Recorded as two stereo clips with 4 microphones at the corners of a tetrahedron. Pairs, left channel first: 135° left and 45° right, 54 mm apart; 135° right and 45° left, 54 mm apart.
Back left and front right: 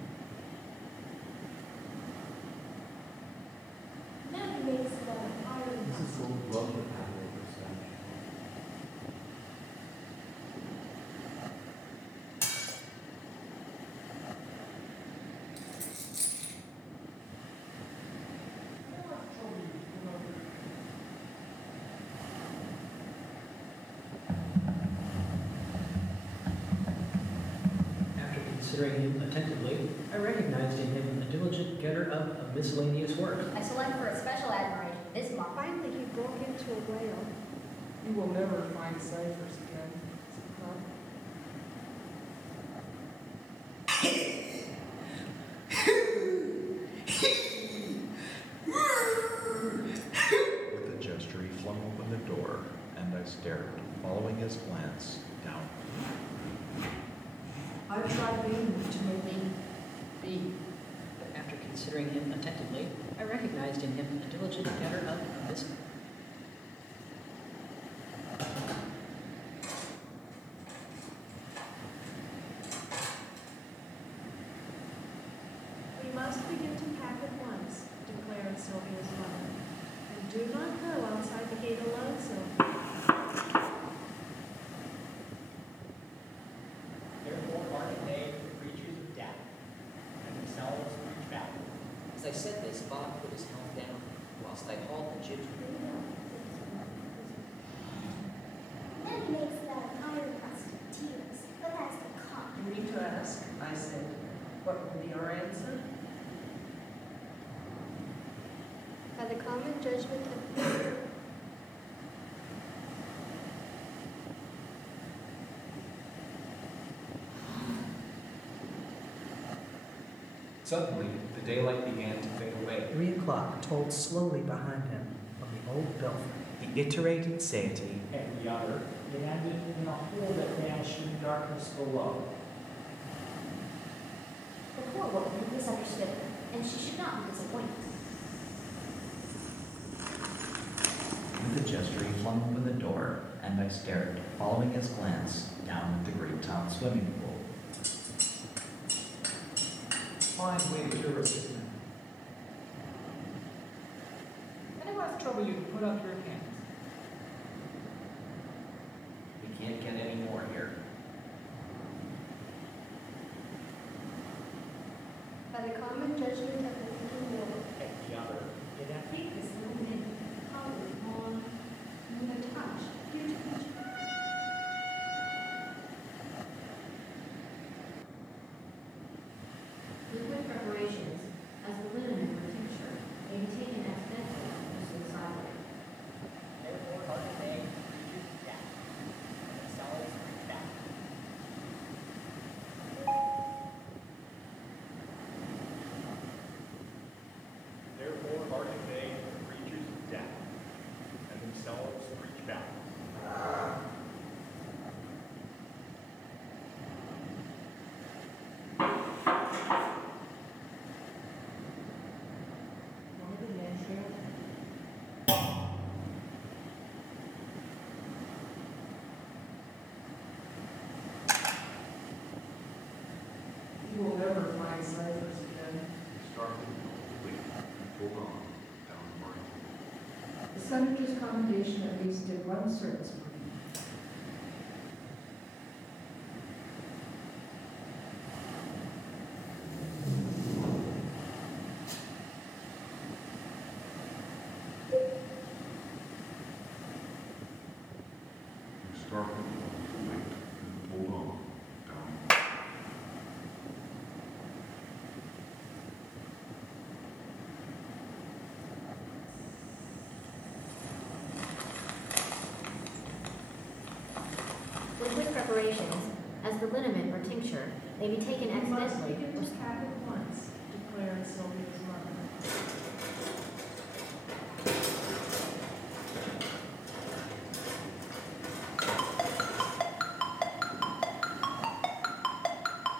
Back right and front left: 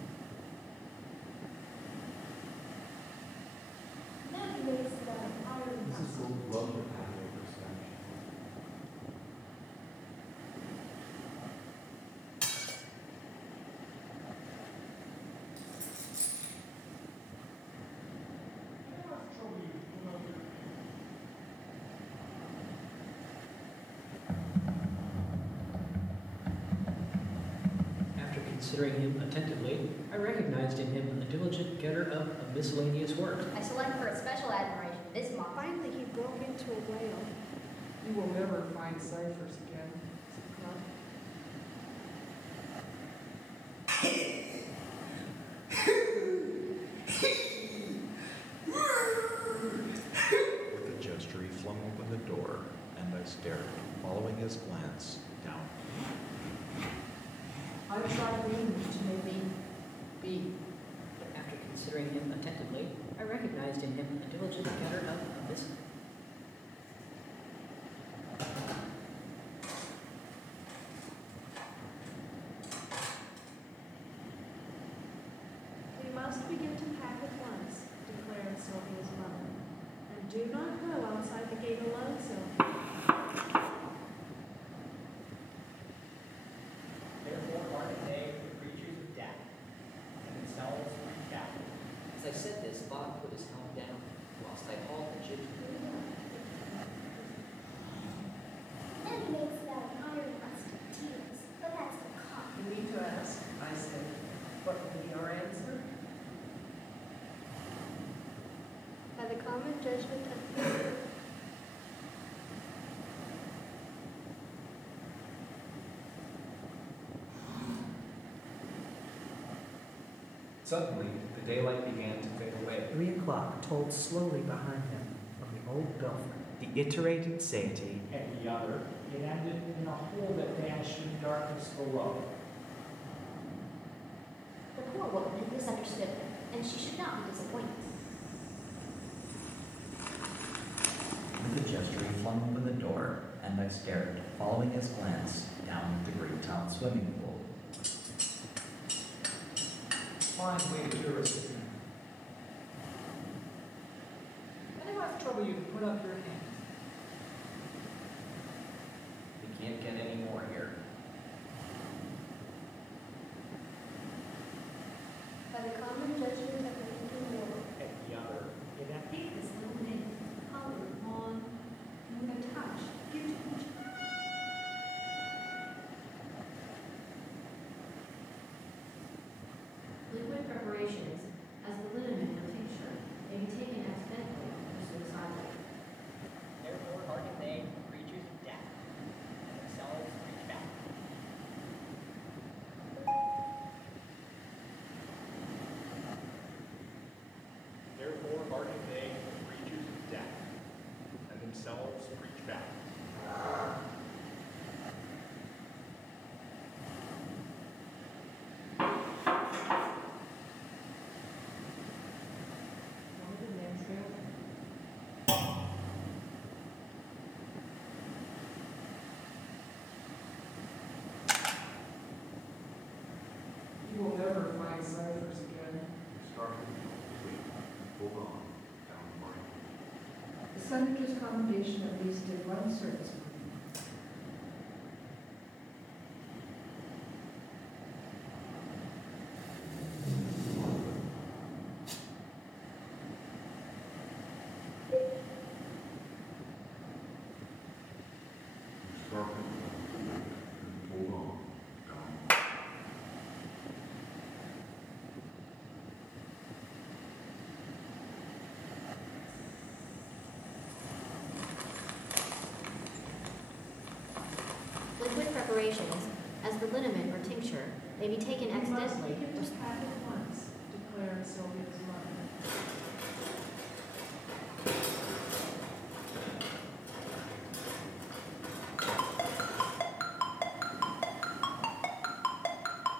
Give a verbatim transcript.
Considering him attentively, I recognized in him a diligent getter-up of miscellaneous work. I select for a special admiration this month. Finally, he broke into a whale. You will never find ciphers again. With a gesture, he flung open the door, and I stared, following his glance down. I tried being to make me be. But after considering him attentively, I recognized in him a diligent getter-up of this. We must begin to pack at once, declared Sylvia's mother. And do not go outside the gate alone, Sylvia. As I said this, Bob put his helm down, whilst I hauled the jib from the yard. That makes that iron rusted tears, but that's the cock. You need to ask, I said. What will be your answer? By the common judgment of the Suddenly, the daylight began to fade away. Three o'clock tolled slowly behind him from the old belfry. The iterated satiety and the other, it ended in a hole that vanished in the darkness below. The poor woman had misunderstood her, and she should not be disappointed. With a gesture, he flung open the door, and I stared, following his glance down at the great town swimming pool. Fine way to cure a sick man. I never have trouble you to put up your hands. We can't get any more here. By the common judgment of the thinking world. And the other, it I think this little name, colored on, with a touch, beautiful. Liquid preparations, as the linen for tincture, may be taken accidentally for suicidal. Therefore, hard to say, creatures of death, and themselves reach back. Therefore, hard to say, creatures of death, and themselves reach back. You will never find ciphers again. We started complete and pulled on down the morning. The Senator's commendation at least did one service for me. We started complete and pulled on. Liquid preparations, as the liniment or tincture, may be taken you accidentally. You must have it once, declared Sylvia's mother.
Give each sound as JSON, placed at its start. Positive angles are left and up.
{"t": 4.2, "sound": "a woman speaking", "azimuth_deg": 180, "distance_m": 2.5}
{"t": 5.8, "sound": "a man speaking", "azimuth_deg": -20, "distance_m": 2.5}
{"t": 12.4, "sound": "dishes clattering", "azimuth_deg": 160, "distance_m": 1.1}
{"t": 15.6, "sound": "a dropped coin", "azimuth_deg": 50, "distance_m": 2.5}
{"t": 18.8, "sound": "a man speaking", "azimuth_deg": 5, "distance_m": 4.0}
{"t": 24.3, "sound": "typing on a keyboard", "azimuth_deg": -15, "distance_m": 0.9}
{"t": 28.2, "sound": "a man speaking", "azimuth_deg": 140, "distance_m": 1.0}
{"t": 33.5, "sound": "a woman speaking", "azimuth_deg": 155, "distance_m": 1.7}
{"t": 35.6, "sound": "a woman speaking", "azimuth_deg": -60, "distance_m": 0.9}
{"t": 38.0, "sound": "a woman speaking", "azimuth_deg": -5, "distance_m": 1.3}
{"t": 43.9, "sound": "a gasp", "azimuth_deg": 45, "distance_m": 1.2}
{"t": 50.7, "sound": "a man speaking", "azimuth_deg": 120, "distance_m": 0.9}
{"t": 55.8, "sound": "a zipper", "azimuth_deg": 120, "distance_m": 1.9}
{"t": 57.9, "sound": "a woman speaking", "azimuth_deg": 55, "distance_m": 3.5}
{"t": 59.2, "sound": "a woman speaking", "azimuth_deg": -100, "distance_m": 1.4}
{"t": 61.3, "sound": "a man speaking", "azimuth_deg": -155, "distance_m": 1.0}
{"t": 64.6, "sound": "a clunk", "azimuth_deg": 75, "distance_m": 3.0}
{"t": 69.6, "sound": "cutlery clinking", "azimuth_deg": 145, "distance_m": 3.0}
{"t": 76.0, "sound": "a woman speaking", "azimuth_deg": 10, "distance_m": 0.9}
{"t": 82.6, "sound": "a gunshot", "azimuth_deg": 100, "distance_m": 0.5}
{"t": 87.2, "sound": "a man speaking", "azimuth_deg": 65, "distance_m": 2.0}
{"t": 92.2, "sound": "a man speaking", "azimuth_deg": -160, "distance_m": 1.3}
{"t": 95.6, "sound": "a woman speaking", "azimuth_deg": 40, "distance_m": 2.5}
{"t": 97.6, "sound": "a drawer", "azimuth_deg": -165, "distance_m": 3.0}
{"t": 99.0, "sound": "a woman speaking", "azimuth_deg": 105, "distance_m": 2.0}
{"t": 102.5, "sound": "a woman speaking", "azimuth_deg": -175, "distance_m": 2.0}
{"t": 109.2, "sound": "a woman speaking", "azimuth_deg": -150, "distance_m": 0.8}
{"t": 110.5, "sound": "a cough", "azimuth_deg": 160, "distance_m": 3.5}
{"t": 117.3, "sound": "a drawer", "azimuth_deg": 70, "distance_m": 1.7}
{"t": 120.7, "sound": "a man speaking", "azimuth_deg": 35, "distance_m": 2.0}
{"t": 122.9, "sound": "a man speaking", "azimuth_deg": 30, "distance_m": 0.9}
{"t": 126.6, "sound": "a man speaking", "azimuth_deg": 15, "distance_m": 0.8}
{"t": 128.1, "sound": "a man speaking", "azimuth_deg": 110, "distance_m": 2.5}
{"t": 134.8, "sound": "a woman speaking", "azimuth_deg": -15, "distance_m": 1.2}
{"t": 137.8, "sound": "crumpling", "azimuth_deg": -90, "distance_m": 0.8}
{"t": 141.4, "sound": "a man speaking", "azimuth_deg": 75, "distance_m": 1.6}
{"t": 147.7, "sound": "scissors", "azimuth_deg": -25, "distance_m": 1.3}
{"t": 150.4, "sound": "a woman speaking", "azimuth_deg": 165, "distance_m": 1.8}
{"t": 154.8, "sound": "a man speaking", "azimuth_deg": 175, "distance_m": 1.3}
{"t": 159.4, "sound": "a man speaking", "azimuth_deg": 95, "distance_m": 1.6}
{"t": 165.5, "sound": "a woman speaking", "azimuth_deg": -175, "distance_m": 2.0}
{"t": 167.8, "sound": "a man speaking", "azimuth_deg": 60, "distance_m": 0.9}
{"t": 169.1, "sound": "a woman speaking", "azimuth_deg": 125, "distance_m": 4.0}
{"t": 173.7, "sound": "a trumpet", "azimuth_deg": 25, "distance_m": 3.0}
{"t": 180.1, "sound": "a woman speaking", "azimuth_deg": 10, "distance_m": 4.0}
{"t": 186.6, "sound": "a man speaking", "azimuth_deg": -20, "distance_m": 1.4}
{"t": 193.0, "sound": "a ringtone", "azimuth_deg": 10, "distance_m": 0.8}
{"t": 198.0, "sound": "a man speaking", "azimuth_deg": 160, "distance_m": 1.5}
{"t": 202.8, "sound": "a cat meowing", "azimuth_deg": 10, "distance_m": 2.5}
{"t": 208.8, "sound": "a gunshot", "azimuth_deg": 110, "distance_m": 2.5}
{"t": 213.2, "sound": "a woman speaking", "azimuth_deg": 30, "distance_m": 3.0}
{"t": 215.3, "sound": "a clunk", "azimuth_deg": 15, "distance_m": 1.9}
{"t": 221.3, "sound": "a camera shutter", "azimuth_deg": -40, "distance_m": 0.7}
{"t": 223.8, "sound": "a woman speaking", "azimuth_deg": 145, "distance_m": 3.5}
{"t": 226.1, "sound": "a man speaking", "azimuth_deg": 70, "distance_m": 3.0}
{"t": 230.5, "sound": "a woman speaking", "azimuth_deg": 100, "distance_m": 3.5}
{"t": 233.7, "sound": "a crack", "azimuth_deg": 45, "distance_m": 3.0}
{"t": 239.4, "sound": "tape being pulled", "azimuth_deg": 140, "distance_m": 1.3}
{"t": 244.9, "sound": "a cowbell", "azimuth_deg": -15, "distance_m": 3.5}
{"t": 248.8, "sound": "a man speaking", "azimuth_deg": -150, "distance_m": 2.5}
{"t": 252.3, "sound": "a clap", "azimuth_deg": -170, "distance_m": 0.8}
{"t": 259.3, "sound": "crumpling", "azimuth_deg": 90, "distance_m": 0.7}
{"t": 265.0, "sound": "a woman speaking", "azimuth_deg": 125, "distance_m": 0.9}
{"t": 268.5, "sound": "a woman speaking", "azimuth_deg": 105, "distance_m": 1.4}
{"t": 272.4, "sound": "a drawer", "azimuth_deg": 170, "distance_m": 1.9}
{"t": 278.8, "sound": "a ringtone", "azimuth_deg": -160, "distance_m": 0.8}